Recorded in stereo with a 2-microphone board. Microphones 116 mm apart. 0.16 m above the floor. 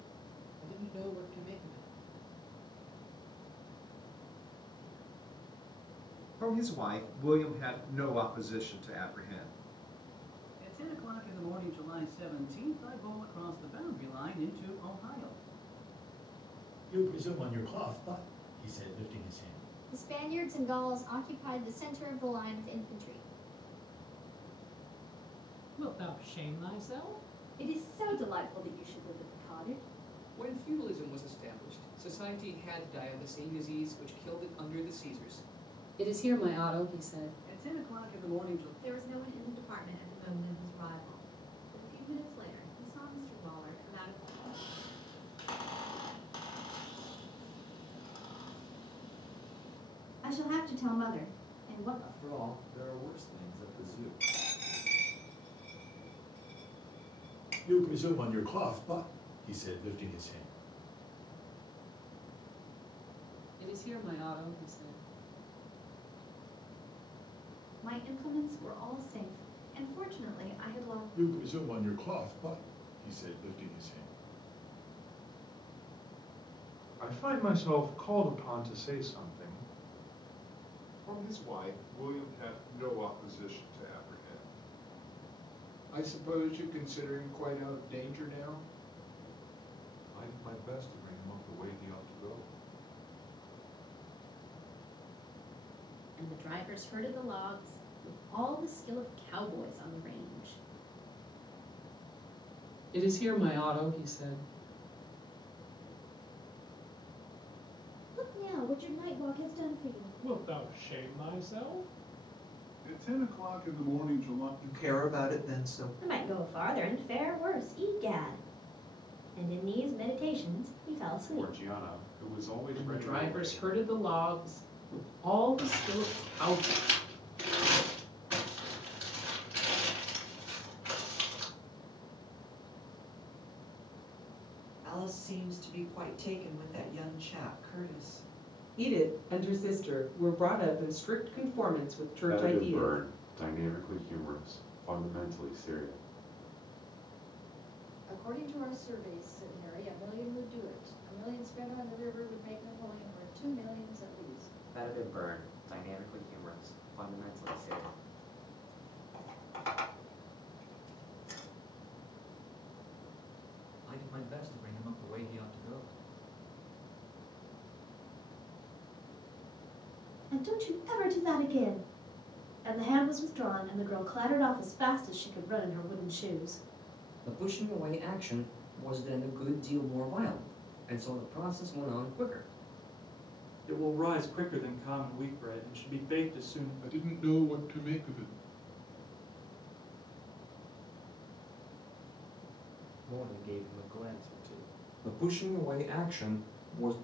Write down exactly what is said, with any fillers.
I didn't know what to make of it. From his wife, William had no opposition to apprehend. At ten o'clock in the morning, July seventeenth, I bowl across the boundary line into Ohio. You presume on your cloth, but, he said, lifting his hand. The Spaniards and Gauls occupied the center of the line of infantry. Wilt thou shame thyself? It is so delightful that you should live at the cottage. When feudalism was established, society had to die of the same disease which killed it under the Caesars. It is here, my Otto, he said. At ten o'clock in the morning, there was no one in the department at the moment of his arrival. But a few minutes later, he saw Mister Waller come out of the I shall have to tell Mother. And what? After all, there are worse things at the zoo. You presume on your cloth, but, he said, lifting his hand. It is here, my Otto, he said. My implements were all safe, and fortunately I had lost... You presume on your cloth, but, he said, lifting his hand. I find myself called upon to say something. From his wife, William had no opposition to apprehend. I suppose you consider him quite out of danger now? I did my best to bring him up the way he ought to go. And the drivers herded the logs with all the skill of cowboys on the range. It is here, my Otto, he said. Look now what your night walk has done for you. Wilt thou shame thyself? At ten o'clock in the morning, July... You care about it then, so... I might go farther and fare worse, egad. And in these meditations, he fell asleep. Poor Gianna, who was always and ready. The drivers herded the logs with all the skill of cowboys. Alice seems to be quite taken with that young chap, Curtis. Edith and her sister were brought up in strict conformance with church Edith ideas. Byrne, dynamically humorous, fundamentally serious. According to our surveys, said Harry, a million would do it. A million spent on the river would make Napoleon worth two millions at least. Edith Byrne, dynamically humorous, fundamentally serious. I did my best to bring him up the way he ought to go. And don't you ever do that again. And the hand was withdrawn, and the girl clattered off as fast as she could run in her wooden shoes. The pushing away action was then a good deal more violent, and so the process went on quicker. It will rise quicker than common wheat bread, and should be baked as soon. I didn't know what to make of it. Morton gave him a glance or two. The pushing away action was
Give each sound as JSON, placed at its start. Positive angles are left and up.
{"t": 0.6, "sound": "a man speaking", "side_deg": 5, "distance_m": 1.1}
{"t": 6.4, "sound": "a man speaking", "side_deg": 15, "distance_m": 1.2}
{"t": 10.6, "sound": "a man speaking", "side_deg": 15, "distance_m": 1.2}
{"t": 16.9, "sound": "a man speaking", "side_deg": -5, "distance_m": 1.9}
{"t": 19.9, "sound": "a woman speaking", "side_deg": -25, "distance_m": 1.2}
{"t": 25.8, "sound": "a man speaking", "side_deg": 5, "distance_m": 1.3}
{"t": 27.6, "sound": "a woman speaking", "side_deg": -25, "distance_m": 1.6}
{"t": 30.4, "sound": "a man speaking", "side_deg": 10, "distance_m": 1.3}
{"t": 36.0, "sound": "a woman speaking", "side_deg": 5, "distance_m": 1.7}
{"t": 37.5, "sound": "a man speaking", "side_deg": -20, "distance_m": 1.5}
{"t": 38.8, "sound": "a woman speaking", "side_deg": 20, "distance_m": 1.5}
{"t": 44.2, "sound": "a squeak", "side_deg": 40, "distance_m": 0.5}
{"t": 50.2, "sound": "a woman speaking", "side_deg": 20, "distance_m": 2.0}
{"t": 52.0, "sound": "a man speaking", "side_deg": 20, "distance_m": 1.3}
{"t": 54.2, "sound": "a dropped coin", "side_deg": 15, "distance_m": 1.2}
{"t": 57.7, "sound": "a man speaking", "side_deg": 20, "distance_m": 1.2}
{"t": 63.6, "sound": "a woman speaking", "side_deg": 15, "distance_m": 1.4}
{"t": 67.8, "sound": "a woman speaking", "side_deg": 15, "distance_m": 1.1}
{"t": 71.1, "sound": "a man speaking", "side_deg": -10, "distance_m": 1.1}
{"t": 77.0, "sound": "a man speaking", "side_deg": 5, "distance_m": 1.1}
{"t": 81.1, "sound": "a man speaking", "side_deg": 15, "distance_m": 1.5}
{"t": 85.9, "sound": "a man speaking", "side_deg": 20, "distance_m": 1.1}
{"t": 90.1, "sound": "a man speaking", "side_deg": 25, "distance_m": 1.2}
{"t": 96.2, "sound": "a woman speaking", "side_deg": -15, "distance_m": 1.7}
{"t": 102.9, "sound": "a woman speaking", "side_deg": 5, "distance_m": 1.8}
{"t": 108.2, "sound": "a woman speaking", "side_deg": 25, "distance_m": 1.7}
{"t": 110.2, "sound": "a man speaking", "side_deg": -30, "distance_m": 1.2}
{"t": 112.8, "sound": "a man speaking", "side_deg": -20, "distance_m": 1.6}
{"t": 114.6, "sound": "a woman speaking", "side_deg": 30, "distance_m": 1.3}
{"t": 116.0, "sound": "a woman speaking", "side_deg": -5, "distance_m": 1.2}
{"t": 121.3, "sound": "a man speaking", "side_deg": 20, "distance_m": 1.6}
{"t": 122.8, "sound": "a woman speaking", "side_deg": 0, "distance_m": 1.3}
{"t": 125.6, "sound": "crumpling", "side_deg": -15, "distance_m": 1.6}
{"t": 134.8, "sound": "a woman speaking", "side_deg": -5, "distance_m": 2.0}
{"t": 138.8, "sound": "a woman speaking", "side_deg": 20, "distance_m": 1.2}
{"t": 142.3, "sound": "a man speaking", "side_deg": 10, "distance_m": 1.8}
{"t": 148.1, "sound": "a woman speaking", "side_deg": 20, "distance_m": 1.8}
{"t": 154.7, "sound": "a man speaking", "side_deg": -20, "distance_m": 1.6}
{"t": 157.5, "sound": "a running tap", "side_deg": 25, "distance_m": 1.3}
{"t": 163.8, "sound": "a man speaking", "side_deg": 0, "distance_m": 2.0}
{"t": 170.3, "sound": "a woman speaking", "side_deg": -20, "distance_m": 1.4}
{"t": 177.2, "sound": "a man speaking", "side_deg": -10, "distance_m": 2.0}
{"t": 183.7, "sound": "a man speaking", "side_deg": 25, "distance_m": 1.6}
{"t": 186.8, "sound": "a man speaking", "side_deg": 10, "distance_m": 1.0}
{"t": 193.1, "sound": "a man speaking", "side_deg": -15, "distance_m": 1.1}
{"t": 195.0, "sound": "a man speaking", "side_deg": -10, "distance_m": 1.6}